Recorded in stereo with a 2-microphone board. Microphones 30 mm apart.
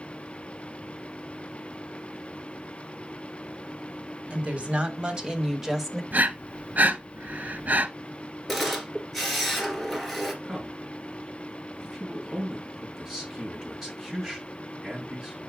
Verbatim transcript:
And there's not much in you just now. Oh. If you will only put this scheme into execution and be so.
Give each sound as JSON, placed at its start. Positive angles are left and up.
{"t": 4.3, "sound": "a woman speaking", "side_deg": -45, "distance_m": 2.0}
{"t": 6.1, "sound": "breathing", "side_deg": -75, "distance_m": 0.8}
{"t": 8.5, "sound": "a camera shutter", "side_deg": 5, "distance_m": 2.0}
{"t": 10.4, "sound": "a man speaking", "side_deg": -10, "distance_m": 4.0}